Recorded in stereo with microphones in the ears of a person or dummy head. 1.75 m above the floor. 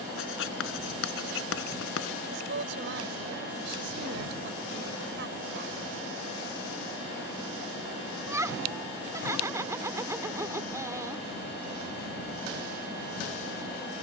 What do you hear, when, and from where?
0.2 s writing: 75° left (ahead or behind)
2.3 s a woman speaking: 70° right (ahead or behind)
8.2 s laughter: 15° right (ahead or behind)